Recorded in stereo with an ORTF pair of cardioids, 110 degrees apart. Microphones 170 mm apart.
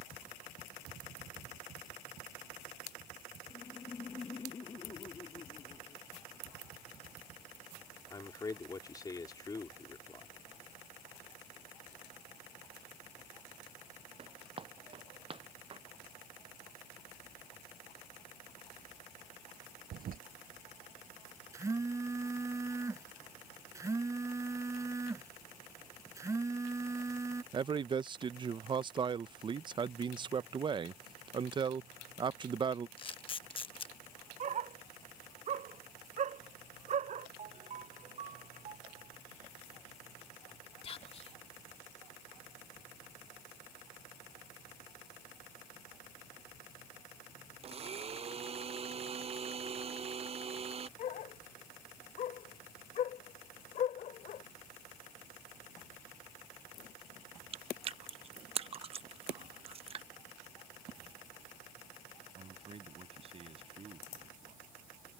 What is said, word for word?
I'm afraid that what you say is true, he replied. Every vestige of hostile fleets had been swept away, until, after the battle,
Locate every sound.
3.5 s laughter: 25° left; by 7.2 s 30° left
8.1 s a man speaking: 20° left
14.2 s footsteps: 30° right
19.9 s a toilet flushing: 55° right
21.5 s a phone buzzing: 20° right
27.5 s a man speaking: 30° right
33.0 s a camera shutter: 30° left
34.4 s a dog barking: 45° right
37.4 s a ringtone: 45° right
40.8 s whispering: 35° left
47.6 s a blender: 35° right
51.0 s a dog barking: 55° left
57.5 s chewing: 35° right
62.4 s a man speaking: 35° right